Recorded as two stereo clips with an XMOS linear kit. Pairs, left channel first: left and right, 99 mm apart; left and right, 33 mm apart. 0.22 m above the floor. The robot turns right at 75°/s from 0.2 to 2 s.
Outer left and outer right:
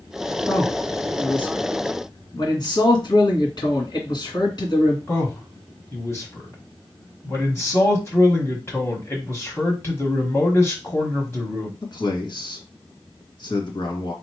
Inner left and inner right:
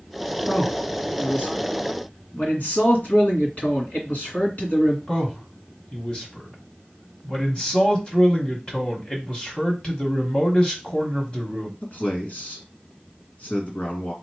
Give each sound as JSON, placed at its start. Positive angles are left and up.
{"t": 0.5, "sound": "a man speaking", "side_deg": 5, "distance_m": 2.5}
{"t": 5.1, "sound": "a man speaking", "side_deg": 25, "distance_m": 1.2}
{"t": 11.8, "sound": "a man speaking", "side_deg": 50, "distance_m": 2.0}